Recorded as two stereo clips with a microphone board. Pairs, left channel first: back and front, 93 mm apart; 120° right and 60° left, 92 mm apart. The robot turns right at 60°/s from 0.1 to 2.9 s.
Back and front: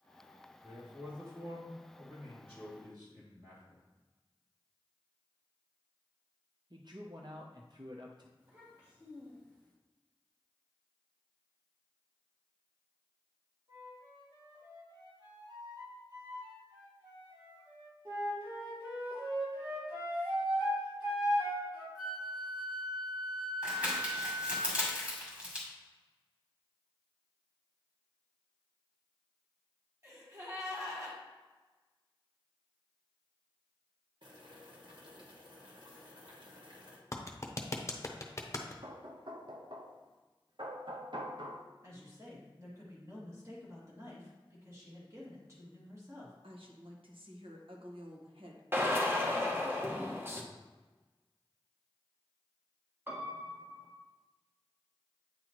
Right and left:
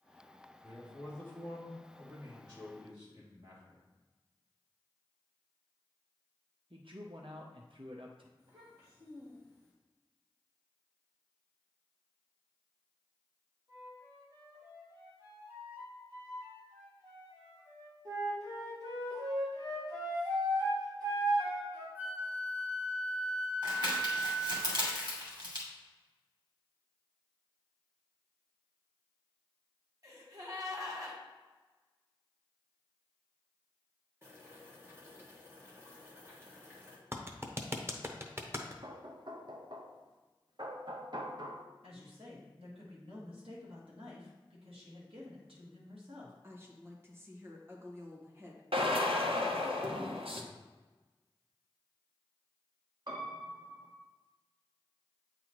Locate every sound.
0.6 s a man speaking: 90° right, 3 m; by 3.8 s 45° left, 3 m
6.7 s a man speaking: 40° left, 0.6 m
8.4 s a child speaking: 50° left, 1.8 m
13.7 s a flute: 15° left, 2 m
18.1 s a flute: 15° left, 2.5 m
21.9 s a flute: 75° left, 0.8 m
23.6 s crumpling: 70° left, 2 m
30.0 s a gasp: 40° left, 1.5 m
34.2 s boiling: 5° left, 1.6 m
37.1 s a clap: 125° left, 0.7 m
38.8 s knocking: 30° left, 0.5 m
41.8 s a woman speaking: 60° left, 1.5 m
46.4 s a woman speaking: straight ahead, 1.3 m
48.7 s a drill: 65° left, 0.8 m
53.1 s a piano: 60° left, 1.4 m